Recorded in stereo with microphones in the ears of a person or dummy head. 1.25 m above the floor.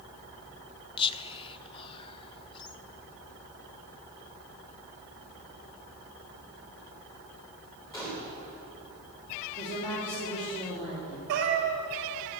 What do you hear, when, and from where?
1.0 s whispering: 25° left (ahead or behind), 0.5 m
7.9 s a gunshot: 15° left (ahead or behind), 4.5 m
9.5 s a woman speaking: 30° left (ahead or behind), 3 m
11.3 s a cat meowing: 40° right (ahead or behind), 0.9 m